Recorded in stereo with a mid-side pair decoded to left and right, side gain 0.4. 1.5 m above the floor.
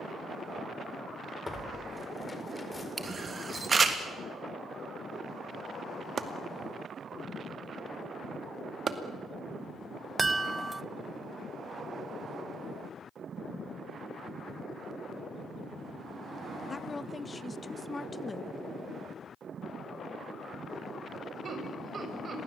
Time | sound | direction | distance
1.5 | tearing paper | 25° left | 4.5 m
3.0 | a camera shutter | 40° right | 3 m
6.2 | chopping | 50° right | 2.5 m
10.2 | a chime | 25° right | 0.7 m
16.7 | a woman speaking | 30° left | 1.5 m
21.4 | laughter | 50° right | 6.5 m